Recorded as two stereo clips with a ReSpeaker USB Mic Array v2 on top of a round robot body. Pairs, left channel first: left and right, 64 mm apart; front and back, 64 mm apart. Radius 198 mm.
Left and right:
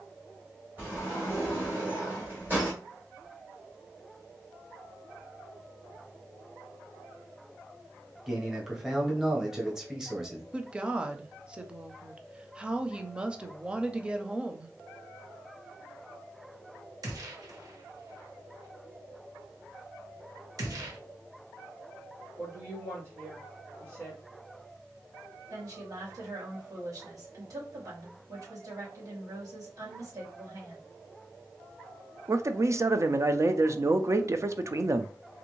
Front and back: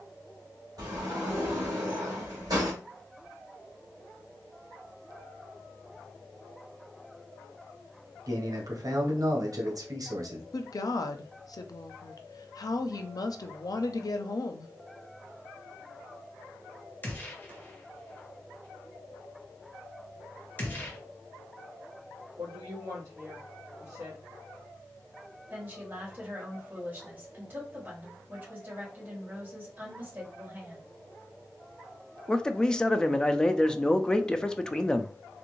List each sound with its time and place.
0.8 s a sliding door: 155° right, 1.5 m
8.3 s a man speaking: 170° right, 1.2 m
10.5 s a woman speaking: 15° right, 0.6 m
17.0 s a gunshot: 60° right, 1.1 m
22.4 s a woman speaking: 135° right, 2 m
25.5 s a woman speaking: 120° right, 2.5 m
32.3 s a man speaking: 75° right, 0.6 m